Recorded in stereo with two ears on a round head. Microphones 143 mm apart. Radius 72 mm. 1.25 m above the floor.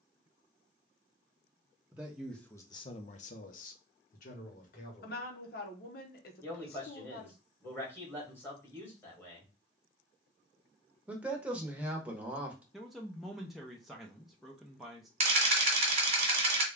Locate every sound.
1.9 s a man speaking: 10° right (ahead or behind), 0.8 m; by 5.2 s 50° left (ahead or behind), 1.9 m
5.0 s a woman speaking: 65° left (ahead or behind), 0.9 m
6.4 s a man speaking: 15° left (ahead or behind), 2.0 m
11.1 s a man speaking: 10° right (ahead or behind), 0.9 m
12.7 s a man speaking: centre (ahead or behind), 0.6 m
15.2 s a camera shutter: 40° right (ahead or behind), 1.5 m